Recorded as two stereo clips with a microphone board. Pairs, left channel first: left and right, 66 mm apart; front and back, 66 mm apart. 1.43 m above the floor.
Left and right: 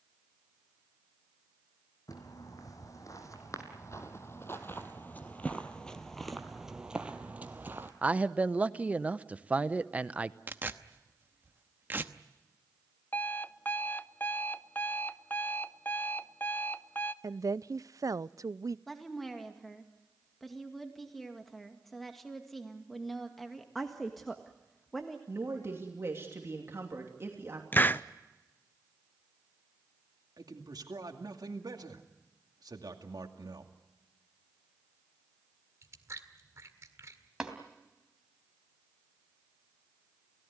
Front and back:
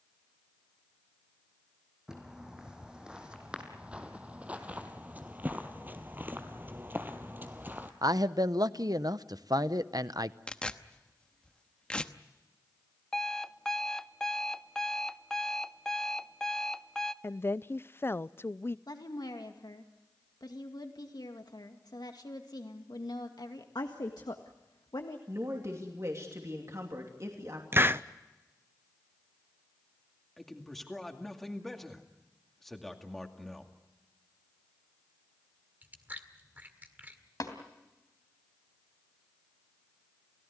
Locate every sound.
2.1 s footsteps: 100° left, 3 m; by 7.9 s 130° right, 1.9 m
8.0 s a man speaking: 155° right, 0.7 m
10.5 s tearing paper: 65° right, 0.9 m
13.1 s an alarm clock: 75° left, 0.6 m
17.2 s a woman speaking: 55° right, 0.5 m
18.9 s a woman speaking: 5° left, 2.5 m
23.8 s a woman speaking: 5° left, 1.6 m
25.3 s a woman speaking: 140° right, 3 m
27.7 s a hiss: 140° left, 0.6 m
30.4 s a man speaking: 85° right, 2.5 m
35.8 s chewing: 120° right, 1.8 m
37.4 s tapping: 10° right, 3 m